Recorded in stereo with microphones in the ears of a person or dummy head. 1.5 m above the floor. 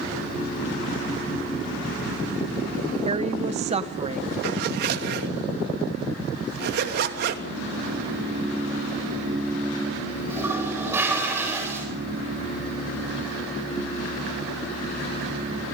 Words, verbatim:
Harry was suffering.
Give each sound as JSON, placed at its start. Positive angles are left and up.
{"t": 3.0, "sound": "a woman speaking", "side_deg": -30, "distance_m": 1.3}
{"t": 4.4, "sound": "a zipper", "side_deg": -60, "distance_m": 2.5}
{"t": 10.3, "sound": "a toilet flushing", "side_deg": -15, "distance_m": 8.5}